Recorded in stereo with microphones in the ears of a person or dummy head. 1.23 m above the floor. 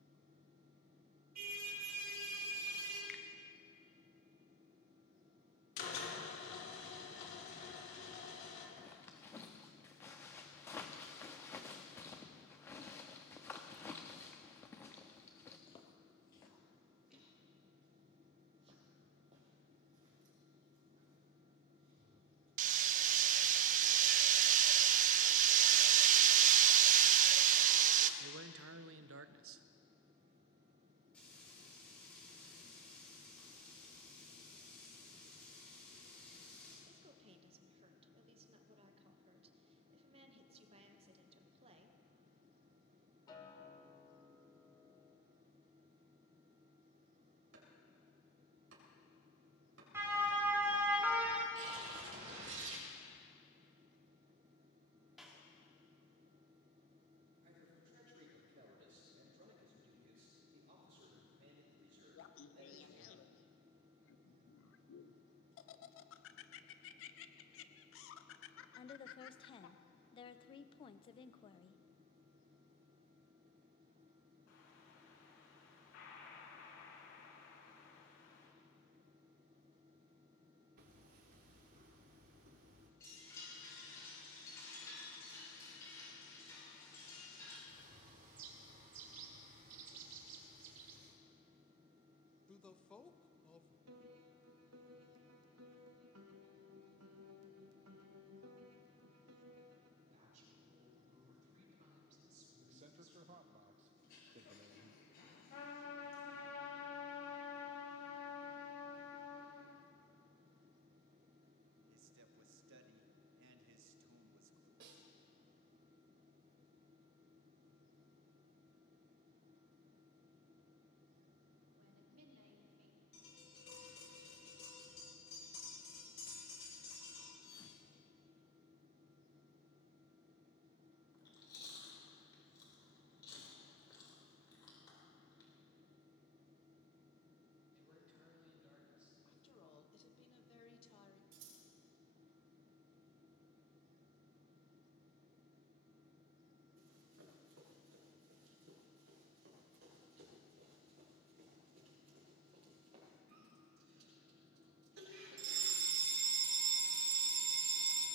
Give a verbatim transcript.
Entirely in darkness. Physical pain doesn't hurt, at least not what I call hurt. If a man hits you by accident or play. Under the first head, there are three points of inquiry. To the folk of Centrist or Hot Box? His step was steady, and his tone was cool. When at midnight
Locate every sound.
1.4 s a car horn: 50° right (ahead or behind), 2 m; by 3.0 s 65° right (ahead or behind), 4 m
3.1 s a finger snap: centre (ahead or behind), 0.7 m
5.8 s a drill: 50° left (ahead or behind), 4.5 m
8.8 s a zipper: 10° left (ahead or behind), 1.1 m
15.7 s footsteps: 30° left (ahead or behind), 1.8 m; by 22.5 s 40° right (ahead or behind), 5 m
22.6 s hammering: 40° right (ahead or behind), 0.7 m
28.2 s a man speaking: 65° right (ahead or behind), 0.7 m
31.1 s frying: 10° left (ahead or behind), 7 m
36.9 s a woman speaking: 30° right (ahead or behind), 1.4 m
43.3 s a guitar: 20° left (ahead or behind), 2 m
47.5 s chopping: 75° right (ahead or behind), 4 m
49.9 s a siren: 15° right (ahead or behind), 4 m; by 51.5 s 5° right (ahead or behind), 1.8 m
51.5 s a whoosh: 40° right (ahead or behind), 3.5 m
55.2 s a clap: 5° right (ahead or behind), 2 m
57.4 s a man speaking: 50° right (ahead or behind), 5.5 m
62.1 s laughter: 65° left (ahead or behind), 1.1 m
68.8 s a woman speaking: 25° left (ahead or behind), 0.7 m
74.5 s an explosion: 70° left (ahead or behind), 4.5 m
80.8 s hammering: 50° right (ahead or behind), 1.2 m
83.0 s a chime: 20° left (ahead or behind), 7.5 m
87.7 s a bird: 45° right (ahead or behind), 1.6 m
92.5 s a woman speaking: 10° left (ahead or behind), 0.5 m
93.9 s a piano: 85° right, 1.2 m
100.0 s a woman speaking: 45° right (ahead or behind), 6.5 m
102.6 s a man speaking: 35° right (ahead or behind), 0.5 m
104.0 s throat clearing: 60° left (ahead or behind), 5.5 m
105.5 s a trumpet: 50° left (ahead or behind), 5.5 m
111.9 s a man speaking: 70° right (ahead or behind), 0.9 m
114.8 s a snare drum: 55° right (ahead or behind), 2.0 m
121.8 s a woman speaking: 85° right, 2 m
123.1 s tapping: 35° left (ahead or behind), 7 m
127.4 s a thud: 15° left (ahead or behind), 2 m
131.1 s chewing: 20° left (ahead or behind), 4.5 m
137.7 s a man speaking: 5° right (ahead or behind), 8 m
139.2 s a woman speaking: 35° left (ahead or behind), 1.5 m
141.3 s scissors: 65° right (ahead or behind), 5 m
146.8 s running footsteps: 75° right (ahead or behind), 5 m; by 153.1 s 30° right (ahead or behind), 5.5 m
153.3 s a cough: 80° right, 4 m
155.4 s a fire alarm: 50° right (ahead or behind), 3.5 m